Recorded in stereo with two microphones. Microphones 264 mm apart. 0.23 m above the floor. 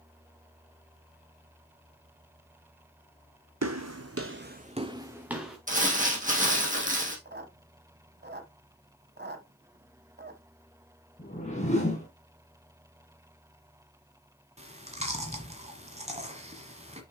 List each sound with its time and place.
3.6 s footsteps: 80° right, 1.1 m; by 5.6 s centre (ahead or behind), 1.8 m
5.7 s crumpling: 30° right (ahead or behind), 3.5 m
7.2 s a squeak: 40° right (ahead or behind), 1.2 m
11.2 s a whoosh: 25° left (ahead or behind), 2.5 m
14.6 s chewing: 25° right (ahead or behind), 1.5 m